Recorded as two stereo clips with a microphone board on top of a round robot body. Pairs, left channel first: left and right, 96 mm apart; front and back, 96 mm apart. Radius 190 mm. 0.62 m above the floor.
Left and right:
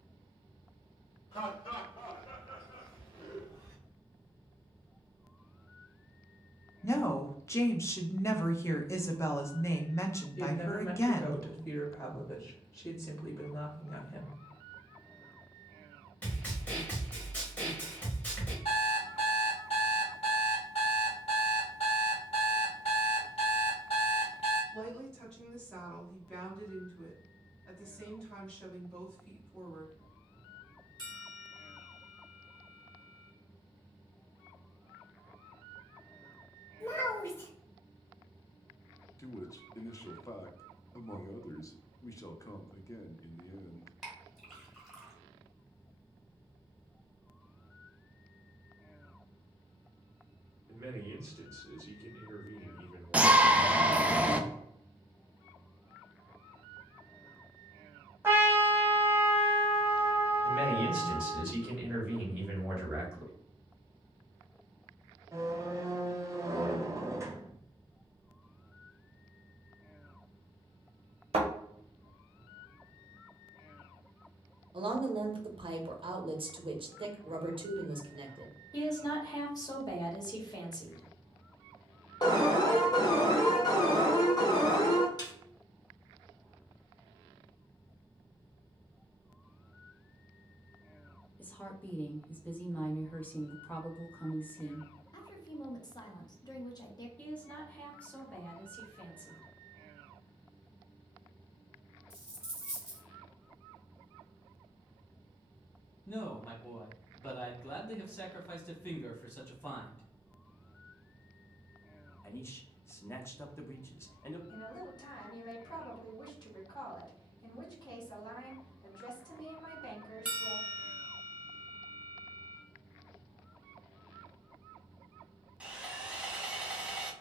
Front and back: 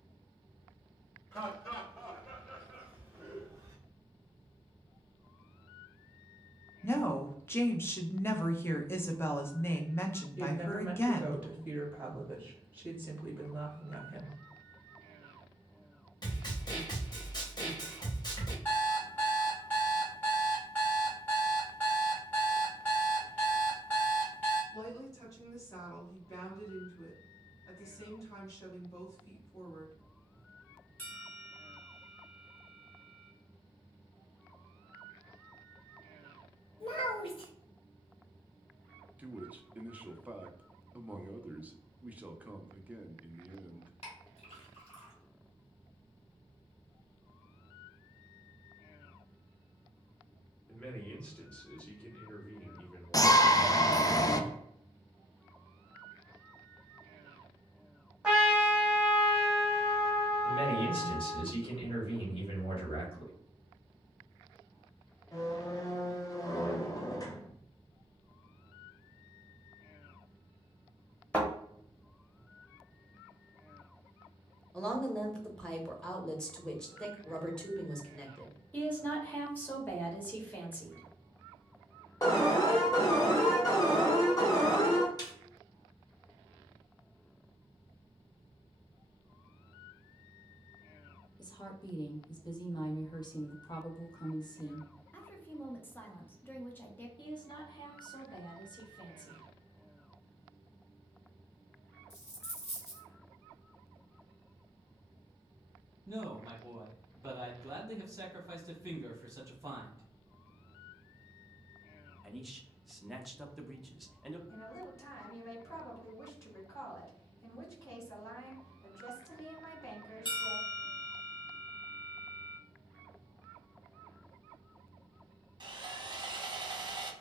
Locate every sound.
1.3 s laughter: 60° left, 1.4 m; by 3.8 s 140° left, 1.2 m
6.8 s a woman speaking: 50° left, 0.7 m
10.4 s a woman speaking: 125° left, 1.3 m
16.2 s a snare drum: 20° left, 1.5 m
18.6 s an alarm clock: 75° left, 0.9 m
24.7 s a woman speaking: 15° left, 1.3 m
31.0 s a bell: 65° left, 1.6 m
36.8 s a child speaking: 25° left, 1.0 m
39.2 s a man speaking: 115° left, 0.6 m
44.0 s a clink: 5° right, 1.3 m
50.7 s a man speaking: 65° right, 1.0 m
53.1 s a shout: 20° right, 0.6 m
58.2 s a trumpet: 115° right, 1.2 m
60.4 s a man speaking: 10° right, 1.4 m
65.3 s a squeak: 40° right, 0.8 m
71.3 s a thud: 75° right, 0.8 m
74.7 s a woman speaking: 80° right, 0.9 m
78.7 s a woman speaking: 65° left, 1.4 m
82.2 s an alarm: 50° left, 1.2 m
85.2 s a snare drum: 50° left, 1.2 m
91.4 s a woman speaking: 20° left, 0.9 m
95.1 s a woman speaking: 65° left, 0.9 m
97.2 s a woman speaking: 15° left, 1.2 m
102.1 s a dropped coin: 15° right, 1.3 m
106.1 s a man speaking: 145° left, 1.4 m
112.2 s a man speaking: 90° left, 0.8 m
114.5 s a woman speaking: 55° left, 1.5 m
120.2 s a bell: 15° right, 0.9 m
125.6 s sawing: 170° right, 0.8 m